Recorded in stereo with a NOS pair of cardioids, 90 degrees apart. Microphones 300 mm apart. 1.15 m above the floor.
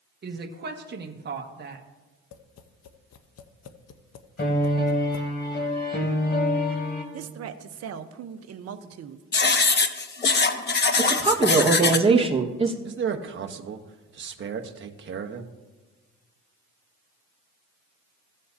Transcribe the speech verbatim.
It is a questioning thought that this threat to sell proved in multitudes. It's a popular organization. Is, is there a constable to spare to take care of him?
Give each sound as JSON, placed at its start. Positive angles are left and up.
{"t": 0.2, "sound": "a woman speaking", "azimuth_deg": -35, "distance_m": 1.4}
{"t": 2.3, "sound": "tapping", "azimuth_deg": 55, "distance_m": 0.9}
{"t": 4.4, "sound": "a piano", "azimuth_deg": 35, "distance_m": 2.5}
{"t": 7.1, "sound": "a woman speaking", "azimuth_deg": -55, "distance_m": 0.9}
{"t": 9.3, "sound": "writing", "azimuth_deg": 35, "distance_m": 0.8}
{"t": 11.0, "sound": "a woman speaking", "azimuth_deg": -20, "distance_m": 1.4}
{"t": 12.8, "sound": "a man speaking", "azimuth_deg": -40, "distance_m": 1.1}